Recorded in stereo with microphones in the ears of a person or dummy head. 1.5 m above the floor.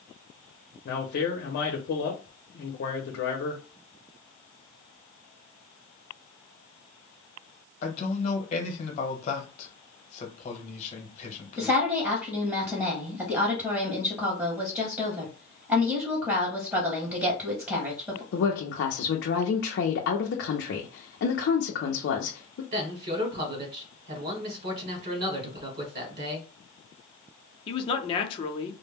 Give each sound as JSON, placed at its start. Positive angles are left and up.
{"t": 0.8, "sound": "a man speaking", "side_deg": 50, "distance_m": 0.7}
{"t": 7.8, "sound": "a man speaking", "side_deg": 45, "distance_m": 1.1}
{"t": 11.6, "sound": "a woman speaking", "side_deg": -10, "distance_m": 1.0}
{"t": 18.3, "sound": "a woman speaking", "side_deg": 70, "distance_m": 0.6}
{"t": 22.7, "sound": "a man speaking", "side_deg": -40, "distance_m": 1.2}
{"t": 27.7, "sound": "a man speaking", "side_deg": 35, "distance_m": 0.7}